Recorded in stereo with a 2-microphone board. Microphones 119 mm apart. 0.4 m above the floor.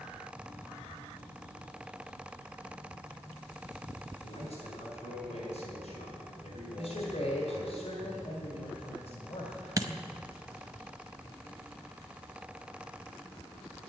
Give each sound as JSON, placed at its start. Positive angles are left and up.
{"t": 4.2, "sound": "a man speaking", "side_deg": 55, "distance_m": 5.5}
{"t": 6.8, "sound": "a man speaking", "side_deg": 55, "distance_m": 2.0}
{"t": 9.8, "sound": "a dropped coin", "side_deg": -30, "distance_m": 0.8}